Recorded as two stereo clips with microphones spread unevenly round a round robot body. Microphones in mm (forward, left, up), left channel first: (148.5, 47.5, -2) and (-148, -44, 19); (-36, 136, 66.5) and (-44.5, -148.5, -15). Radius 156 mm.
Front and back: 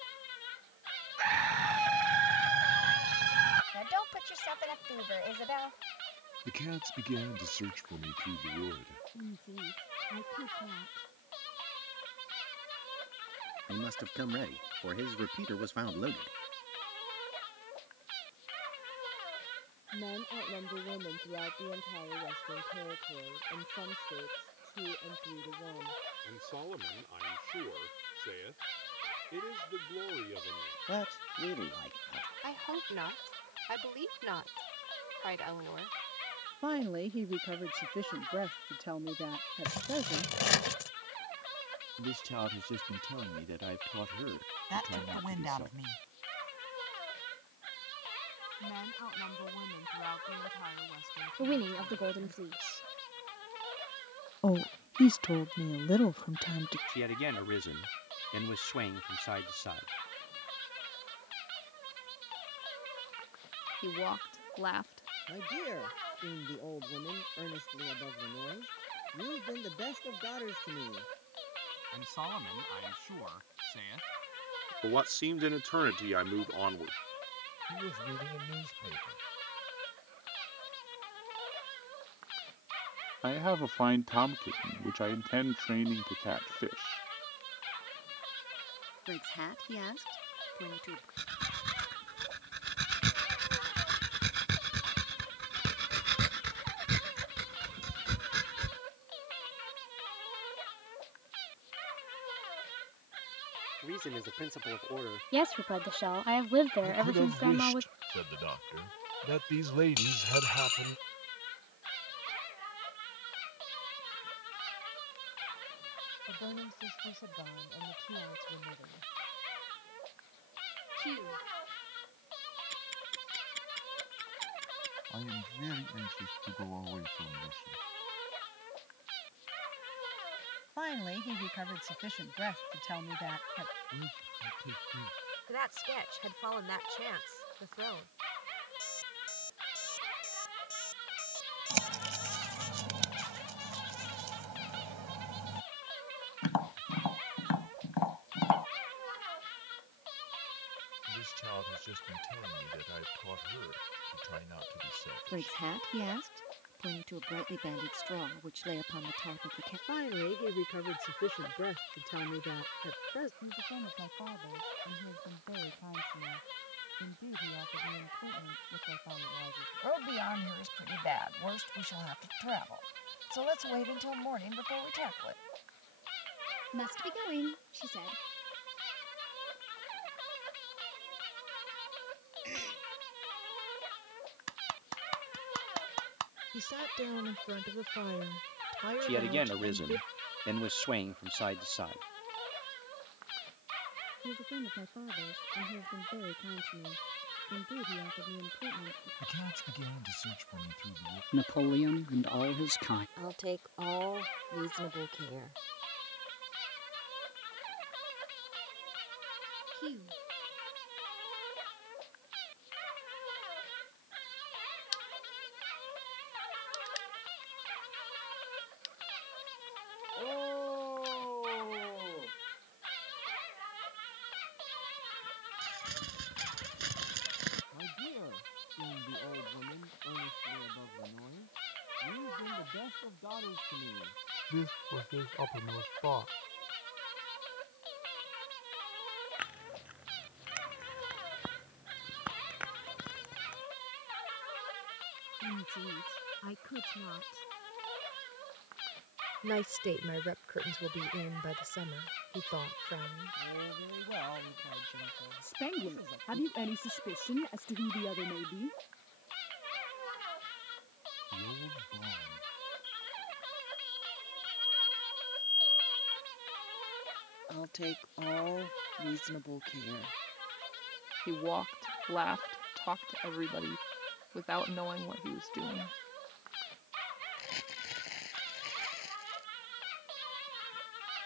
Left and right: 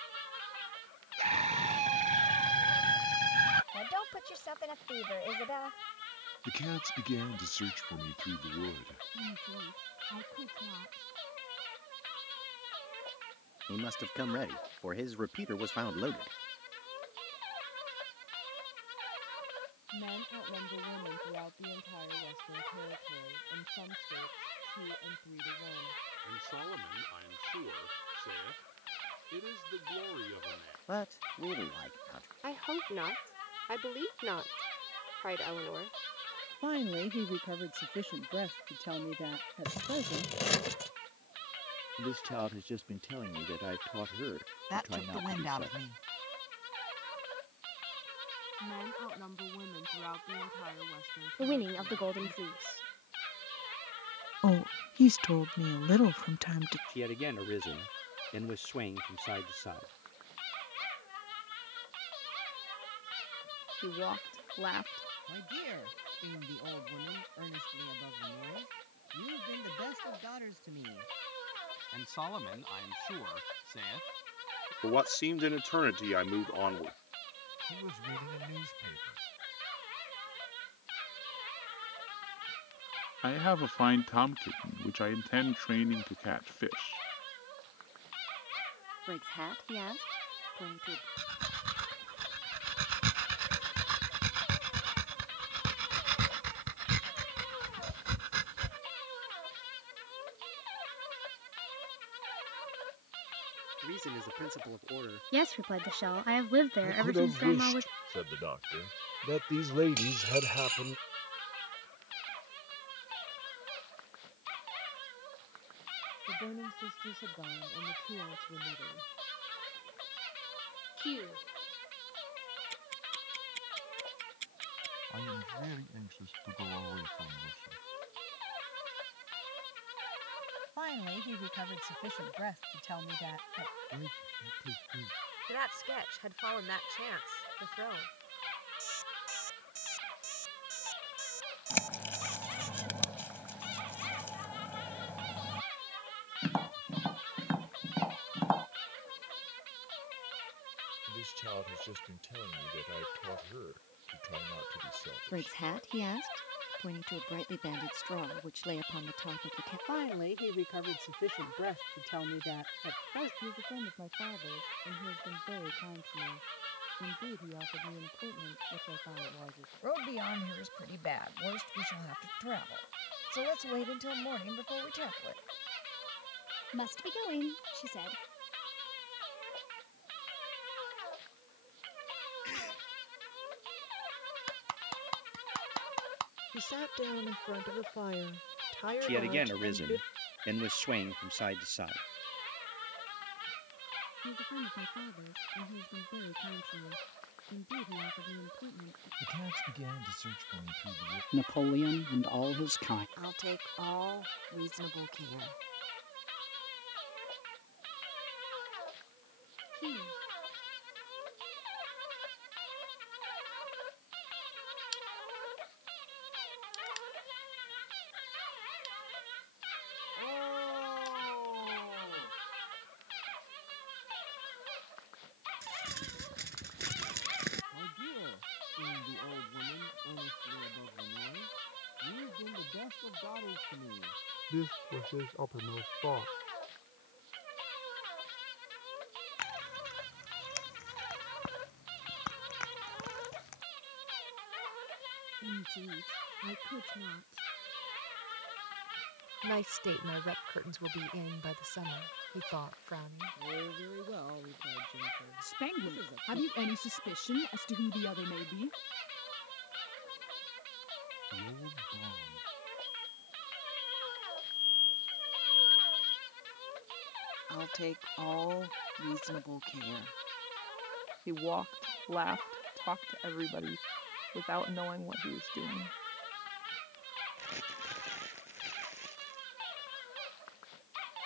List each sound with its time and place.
1.2 s a scream: 160° right; by 3.6 s 150° right
3.7 s a woman speaking: 10° left
6.5 s a man speaking: 140° left
9.1 s a woman speaking: 50° right
13.7 s a man speaking: 150° right
19.9 s a woman speaking: 95° left
26.2 s a man speaking: 100° right
30.9 s a man speaking: 15° right
32.4 s a woman speaking: 170° right
36.6 s a woman speaking: 90° right
39.6 s scissors: 15° left
42.0 s a man speaking: 165° right
44.7 s a man speaking: 175° right
48.6 s a woman speaking: straight ahead
51.4 s a woman speaking: 130° right
54.4 s a woman speaking: 75° left
56.9 s a man speaking: 15° left
63.8 s a woman speaking: 30° left
65.3 s a man speaking: 65° right
71.9 s a man speaking: 165° left
74.8 s a man speaking: 150° left
77.7 s a man speaking: 95° right
83.2 s a man speaking: 120° left
89.1 s a woman speaking: 20° right
91.2 s breathing: 105° right
103.8 s a man speaking: 75° right
105.3 s a woman speaking: 90° right
106.8 s a man speaking: 165° right
110.0 s dishes clattering: 25° right
116.3 s a woman speaking: 10° left
121.0 s a woman speaking: 165° left
122.7 s ticking: 105° right
125.1 s a man speaking: 75° right
130.8 s a woman speaking: 75° right
133.9 s a man speaking: 130° right
135.5 s a woman speaking: 125° right
138.8 s an alarm clock: 60° right
141.7 s a bird: 175° left
146.4 s tapping: straight ahead
151.1 s a man speaking: 155° right
155.3 s a woman speaking: 155° left
159.9 s a woman speaking: 65° left
163.4 s a woman speaking: 10° right
169.8 s a woman speaking: 25° left
176.7 s a woman speaking: 170° left
182.4 s a cough: 130° left
184.5 s a clap: 120° right
186.5 s a woman speaking: 145° left
189.0 s a man speaking: 90° right
194.2 s a woman speaking: 125° left
199.2 s a man speaking: 20° right
201.3 s a man speaking: 15° left
203.2 s a woman speaking: 85° right
209.7 s a woman speaking: 145° left
214.9 s a crack: straight ahead
220.2 s a shout: 100° left
225.6 s crumpling: 150° right
227.7 s a man speaking: 50° left
234.5 s a man speaking: 35° left
239.4 s tearing paper: 110° left
245.4 s a woman speaking: 30° right
249.4 s a woman speaking: 105° right
253.4 s a woman speaking: 140° right
255.4 s a woman speaking: 90° left
261.3 s a man speaking: 55° left
262.8 s an explosion: 85° left
267.5 s a woman speaking: 60° left
271.3 s a woman speaking: 65° right
277.4 s crumpling: 10° right